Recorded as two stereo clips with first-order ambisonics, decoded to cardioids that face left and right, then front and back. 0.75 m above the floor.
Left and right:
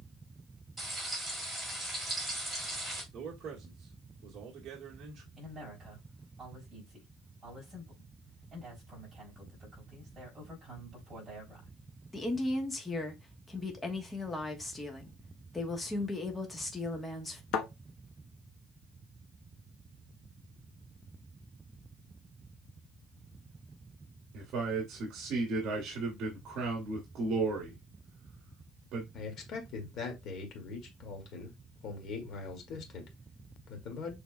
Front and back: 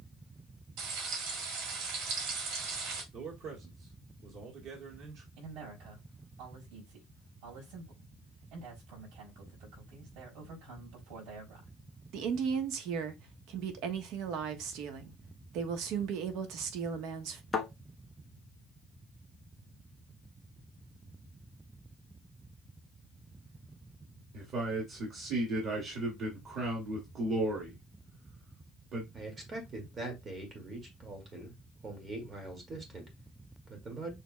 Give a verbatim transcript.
Though her presence was altogether an interest. In America, all is easy, all is simple, and as for mechanical difficulties, they are overcome before they arrive. The Indians here can beat anything alive stealing. They will soon be able to steal a man's... If I had succeeded, I should have been crowned with glory. But I expected that day to reach Dalton, only eight miles distant, but the mud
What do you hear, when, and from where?
0.8 s frying: 175° right, 3 m
3.1 s a man speaking: 145° right, 1.5 m
5.4 s a man speaking: 165° right, 4.5 m
12.1 s a woman speaking: 165° left, 1.1 m
17.5 s a thud: 80° left, 1.1 m
24.3 s a man speaking: 135° right, 1.7 m
29.1 s a man speaking: 120° left, 1.6 m